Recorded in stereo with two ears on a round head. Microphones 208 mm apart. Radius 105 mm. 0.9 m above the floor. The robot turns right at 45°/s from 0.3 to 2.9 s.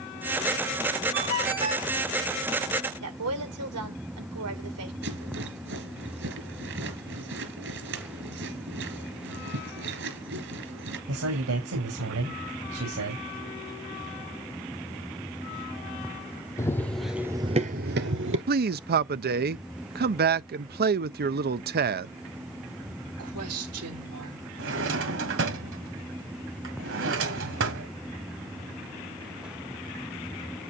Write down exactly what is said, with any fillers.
Now boil it till done and pour over the fish. I saw you dancing this morning, she said. Please, Papa Day, come back and play with your little Tad. Question mark.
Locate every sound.
1.1 s a ringtone: 55° right, 1.8 m; by 1.9 s 20° right, 1.8 m
3.0 s a woman speaking: 70° right (ahead or behind), 3 m
5.0 s a rattle: 60° right (ahead or behind), 3 m
11.1 s a man speaking: 70° right (ahead or behind), 3.5 m
16.6 s running footsteps: 15° left (ahead or behind), 2 m; by 18.4 s 60° right (ahead or behind), 1.6 m
18.5 s a man speaking: 45° right (ahead or behind), 0.6 m
23.2 s a woman speaking: 75° right (ahead or behind), 3.5 m
24.6 s a drawer: 55° right (ahead or behind), 2 m